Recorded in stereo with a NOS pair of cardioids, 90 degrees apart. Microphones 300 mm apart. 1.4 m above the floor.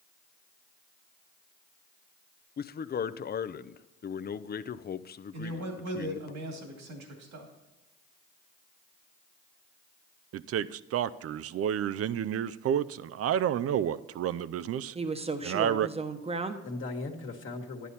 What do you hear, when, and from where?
2.6 s a man speaking: 35° left, 0.6 m
5.3 s a man speaking: 70° right, 2.5 m
10.3 s a man speaking: 60° right, 0.5 m
14.9 s a woman speaking: 20° right, 1.1 m
16.6 s a man speaking: 45° left, 1.6 m